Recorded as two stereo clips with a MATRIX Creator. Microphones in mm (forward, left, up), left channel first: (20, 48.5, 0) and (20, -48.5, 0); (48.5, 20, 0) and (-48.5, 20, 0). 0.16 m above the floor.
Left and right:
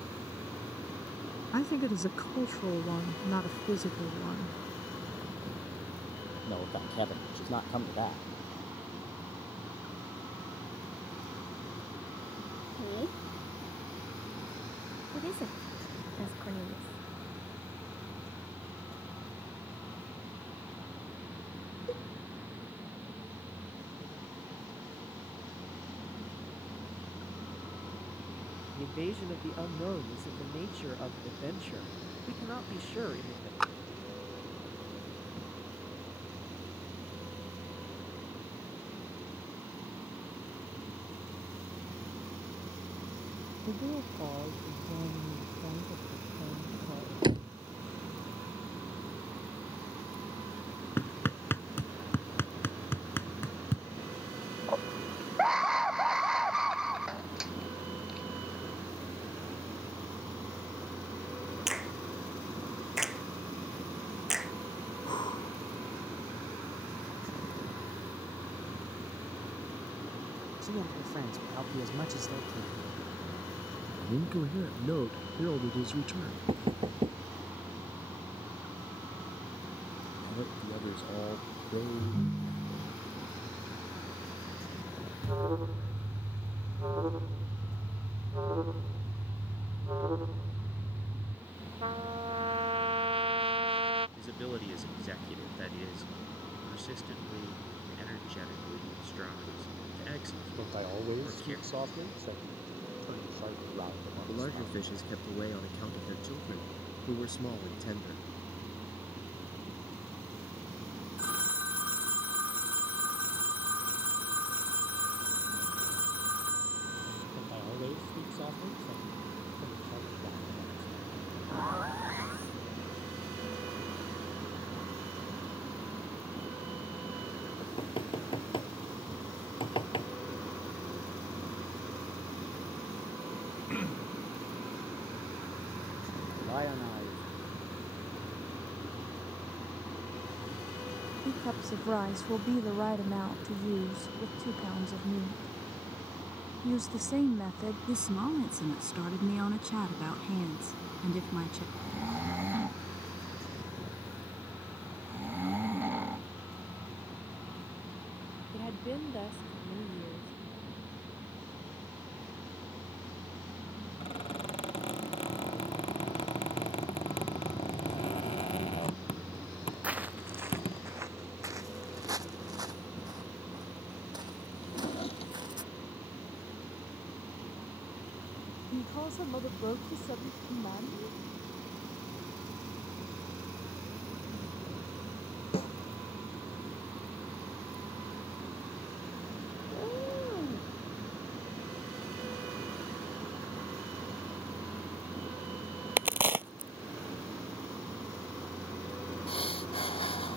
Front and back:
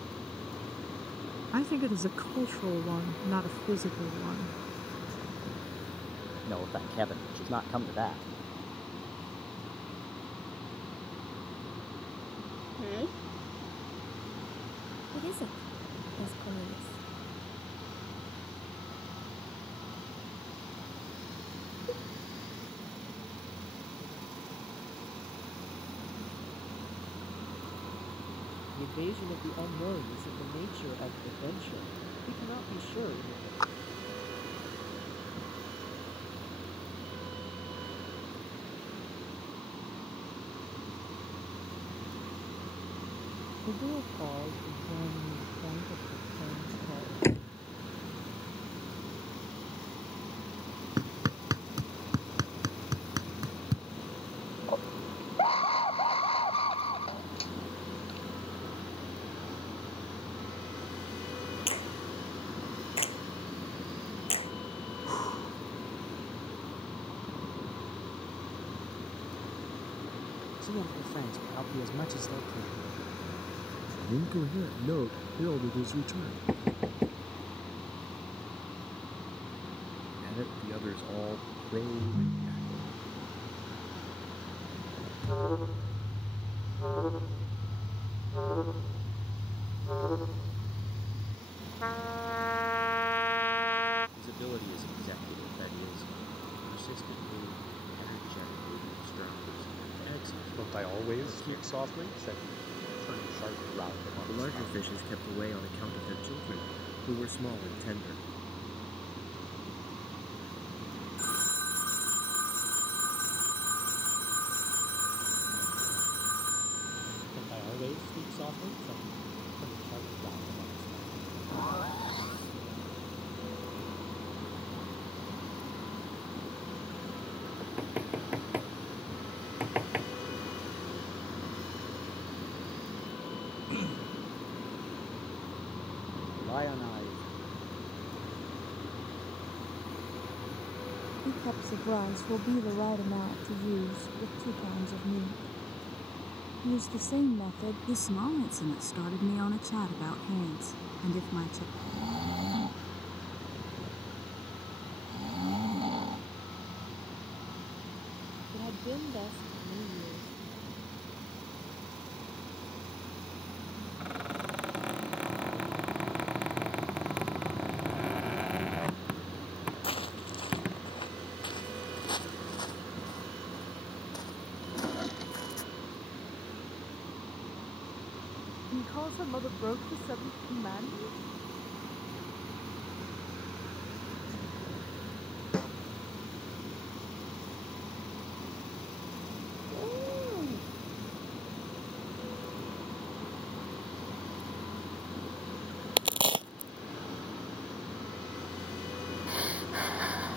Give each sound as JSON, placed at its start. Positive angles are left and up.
{"t": 1.5, "sound": "a woman speaking", "azimuth_deg": 130}
{"t": 6.5, "sound": "a man speaking", "azimuth_deg": 105}
{"t": 12.8, "sound": "a woman speaking", "azimuth_deg": 100}
{"t": 15.1, "sound": "a woman speaking", "azimuth_deg": 10}
{"t": 21.9, "sound": "a cowbell", "azimuth_deg": 40}
{"t": 28.7, "sound": "a man speaking", "azimuth_deg": 0}
{"t": 33.6, "sound": "a clap", "azimuth_deg": 5}
{"t": 43.6, "sound": "a woman speaking", "azimuth_deg": -125}
{"t": 47.2, "sound": "a door slam", "azimuth_deg": -60}
{"t": 51.0, "sound": "hammering", "azimuth_deg": 145}
{"t": 54.7, "sound": "a scream", "azimuth_deg": -5}
{"t": 61.7, "sound": "a finger snap", "azimuth_deg": -5}
{"t": 65.0, "sound": "breathing", "azimuth_deg": 50}
{"t": 70.6, "sound": "a man speaking", "azimuth_deg": -40}
{"t": 74.0, "sound": "a man speaking", "azimuth_deg": -165}
{"t": 76.5, "sound": "knocking", "azimuth_deg": -100}
{"t": 80.2, "sound": "a man speaking", "azimuth_deg": 105}
{"t": 82.0, "sound": "a ringtone", "azimuth_deg": 170}
{"t": 85.2, "sound": "an alarm", "azimuth_deg": -80}
{"t": 91.8, "sound": "a trumpet", "azimuth_deg": -70}
{"t": 94.2, "sound": "a man speaking", "azimuth_deg": -5}
{"t": 100.6, "sound": "a man speaking", "azimuth_deg": -95}
{"t": 104.3, "sound": "a man speaking", "azimuth_deg": 60}
{"t": 111.2, "sound": "a phone ringing", "azimuth_deg": -35}
{"t": 117.3, "sound": "a man speaking", "azimuth_deg": -85}
{"t": 121.5, "sound": "a zipper", "azimuth_deg": -25}
{"t": 127.6, "sound": "knocking", "azimuth_deg": 110}
{"t": 133.7, "sound": "throat clearing", "azimuth_deg": 15}
{"t": 136.4, "sound": "a man speaking", "azimuth_deg": -45}
{"t": 141.2, "sound": "a woman speaking", "azimuth_deg": -5}
{"t": 147.9, "sound": "a woman speaking", "azimuth_deg": -15}
{"t": 151.8, "sound": "snoring", "azimuth_deg": -160}
{"t": 158.5, "sound": "a woman speaking", "azimuth_deg": 155}
{"t": 164.0, "sound": "a squeak", "azimuth_deg": 100}
{"t": 169.8, "sound": "footsteps", "azimuth_deg": -15}
{"t": 174.6, "sound": "a drawer", "azimuth_deg": 85}
{"t": 178.6, "sound": "a woman speaking", "azimuth_deg": 75}
{"t": 185.5, "sound": "a snare drum", "azimuth_deg": 80}
{"t": 189.7, "sound": "a cat meowing", "azimuth_deg": 145}
{"t": 196.0, "sound": "a crack", "azimuth_deg": -155}
{"t": 199.3, "sound": "breathing", "azimuth_deg": 105}